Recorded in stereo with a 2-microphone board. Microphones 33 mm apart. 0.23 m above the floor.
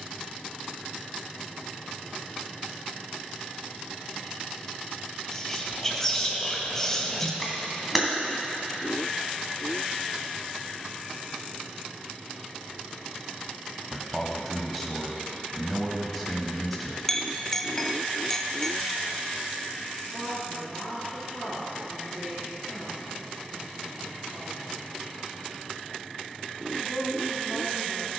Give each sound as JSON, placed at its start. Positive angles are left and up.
{"t": 5.3, "sound": "whispering", "side_deg": 15, "distance_m": 1.0}
{"t": 7.4, "sound": "a camera shutter", "side_deg": -5, "distance_m": 2.0}
{"t": 13.9, "sound": "a man speaking", "side_deg": 0, "distance_m": 1.1}
{"t": 17.1, "sound": "a clink", "side_deg": 15, "distance_m": 0.6}
{"t": 20.1, "sound": "a woman speaking", "side_deg": -45, "distance_m": 3.5}
{"t": 26.8, "sound": "a woman speaking", "side_deg": 40, "distance_m": 1.5}